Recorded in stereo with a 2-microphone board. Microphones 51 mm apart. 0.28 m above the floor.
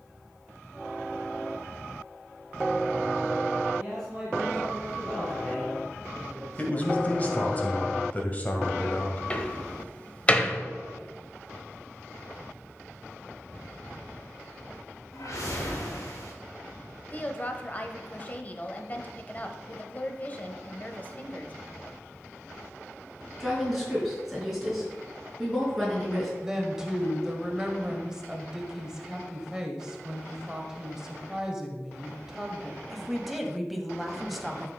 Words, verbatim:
It was with these thoughts in mind that Usama laid out. Theo dropped her ivory crochet needle and bent to pick it up, with a blurred vision and nervous fingers. Driving the screws, said Eustace. We won't run any risk. Then, too, the remembrance of Dickie's happy face when he thought he was surprising me tugged at me. If we did, we'd be the laughingstock of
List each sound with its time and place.
3.8 s a man speaking: 5° right (ahead or behind), 5 m; by 7.6 s 25° left (ahead or behind), 6.5 m
6.6 s a man speaking: 25° left (ahead or behind), 1.8 m
9.3 s a door slam: 20° left (ahead or behind), 1.1 m
15.1 s a whoosh: 70° left (ahead or behind), 3 m
17.1 s a woman speaking: 30° left (ahead or behind), 1.1 m
23.4 s a woman speaking: 5° right (ahead or behind), 4 m
26.4 s a woman speaking: 10° right (ahead or behind), 1.5 m
32.9 s a woman speaking: 5° right (ahead or behind), 1.4 m